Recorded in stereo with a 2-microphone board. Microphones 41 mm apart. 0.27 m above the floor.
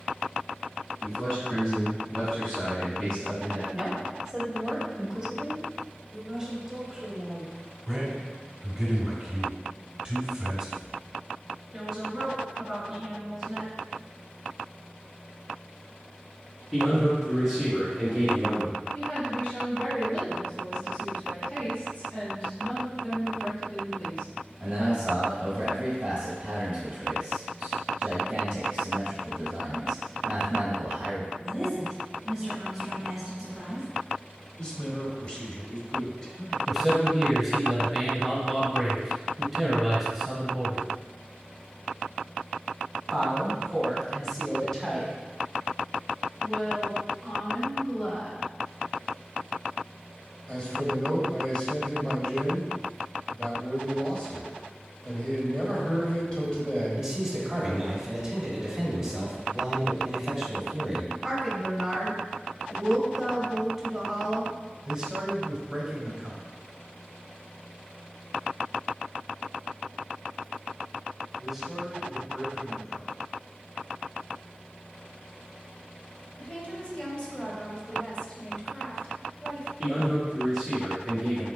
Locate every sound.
1.0 s a man speaking: 20° left (ahead or behind), 2.0 m
3.7 s a woman speaking: 25° right (ahead or behind), 1.0 m
6.1 s a woman speaking: 20° right (ahead or behind), 0.9 m
7.9 s a man speaking: 25° right (ahead or behind), 1.4 m
11.7 s a woman speaking: 20° right (ahead or behind), 1.9 m
16.7 s a man speaking: 5° left (ahead or behind), 1.6 m
18.9 s a woman speaking: 35° left (ahead or behind), 1.6 m
24.6 s a man speaking: 25° right (ahead or behind), 1.1 m
31.4 s a woman speaking: 15° right (ahead or behind), 1.2 m
34.6 s a man speaking: 20° left (ahead or behind), 0.9 m
36.7 s a man speaking: 5° right (ahead or behind), 1.2 m
43.1 s a woman speaking: 5° left (ahead or behind), 1.2 m
46.4 s a woman speaking: 15° left (ahead or behind), 0.9 m
50.5 s a man speaking: 20° left (ahead or behind), 1.1 m
57.0 s a man speaking: 20° right (ahead or behind), 1.2 m
61.2 s a woman speaking: 10° right (ahead or behind), 1.1 m
64.8 s a man speaking: 25° right (ahead or behind), 1.0 m
71.4 s a man speaking: 15° right (ahead or behind), 1.3 m
76.4 s a woman speaking: 25° left (ahead or behind), 0.9 m
79.8 s a man speaking: 5° right (ahead or behind), 1.8 m